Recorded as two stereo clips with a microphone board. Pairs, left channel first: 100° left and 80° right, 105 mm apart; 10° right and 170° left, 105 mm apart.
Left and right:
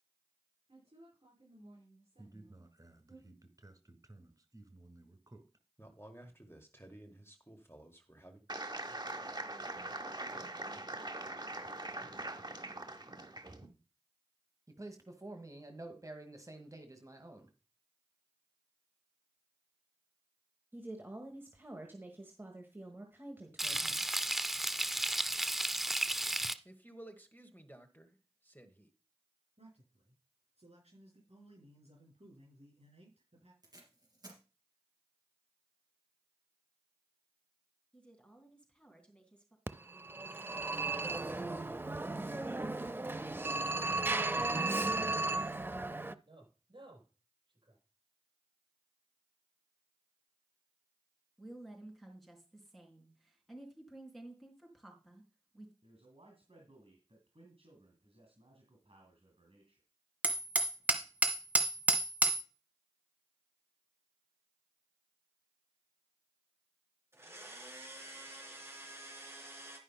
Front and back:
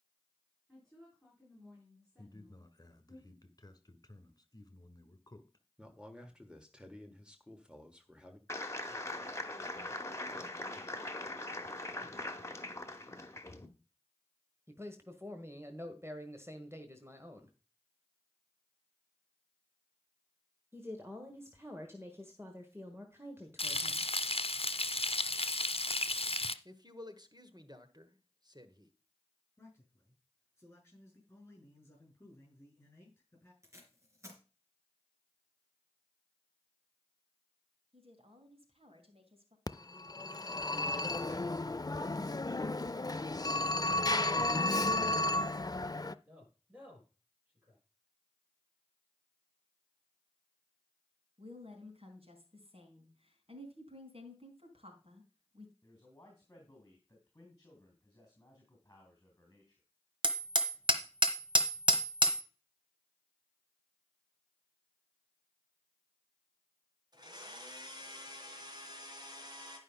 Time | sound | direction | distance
0.7 | a woman speaking | 100° right | 6 m
2.2 | a man speaking | 45° right | 1.9 m
5.8 | a man speaking | 100° left | 1.4 m
8.5 | a clap | 65° right | 1.3 m
14.7 | a man speaking | 130° right | 1.4 m
20.7 | a woman speaking | 135° right | 1.6 m
23.6 | frying | 10° left | 0.7 m
26.6 | a man speaking | 160° left | 1.3 m
29.6 | a man speaking | 80° right | 8.5 m
33.6 | tape being pulled | 130° right | 3 m
37.9 | a woman speaking | straight behind | 3.5 m
39.7 | a phone ringing | 30° right | 0.5 m
46.2 | a man speaking | 115° right | 7.5 m
51.4 | a woman speaking | 170° right | 4 m
55.8 | a man speaking | 75° right | 3.5 m
60.2 | hammering | 155° right | 1.4 m
67.1 | a blender | 145° right | 3 m